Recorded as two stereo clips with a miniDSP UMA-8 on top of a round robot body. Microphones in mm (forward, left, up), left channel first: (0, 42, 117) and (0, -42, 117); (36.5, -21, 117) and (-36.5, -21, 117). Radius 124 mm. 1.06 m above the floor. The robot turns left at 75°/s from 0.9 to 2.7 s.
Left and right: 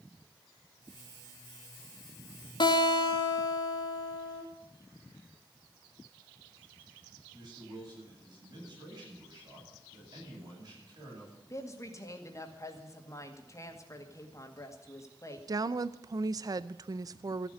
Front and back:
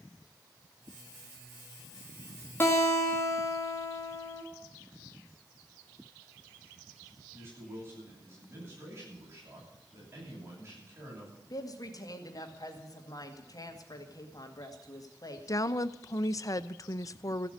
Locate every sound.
2.6 s a guitar: 60° left, 2.5 m; by 4.4 s 55° left, 2.5 m
7.3 s a man speaking: 130° right, 10 m
11.5 s a woman speaking: 35° left, 2 m
15.5 s a woman speaking: 45° right, 0.6 m